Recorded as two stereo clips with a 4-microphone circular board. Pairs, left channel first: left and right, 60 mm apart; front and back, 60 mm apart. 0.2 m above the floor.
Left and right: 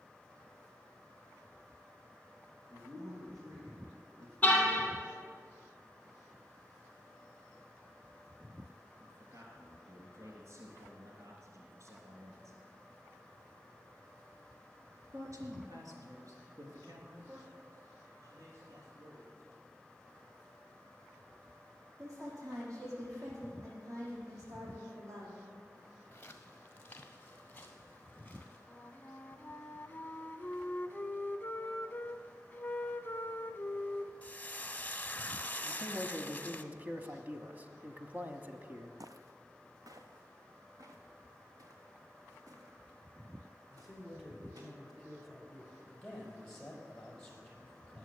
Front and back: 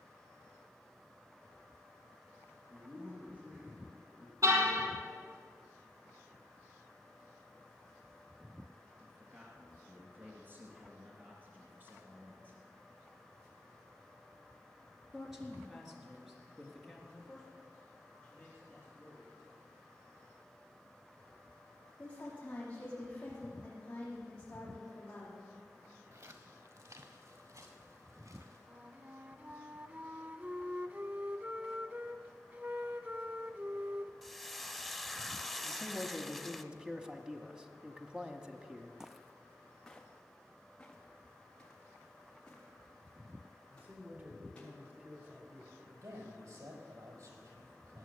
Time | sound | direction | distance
2.7 | a man speaking | 110° right | 5 m
4.4 | a car horn | 155° left | 3 m
9.0 | a man speaking | 125° right | 2.5 m
15.1 | a woman speaking | 95° right | 3.5 m
17.1 | a man speaking | 75° right | 4 m
22.0 | a woman speaking | 65° right | 7.5 m
26.1 | footsteps | 150° left | 1.4 m
28.7 | a flute | 130° left | 0.6 m
34.2 | frying | 90° left | 0.8 m
35.6 | a man speaking | 115° right | 1.1 m
39.0 | footsteps | 100° right | 0.6 m
43.7 | a man speaking | 175° left | 1.6 m
45.9 | a man speaking | 170° left | 5 m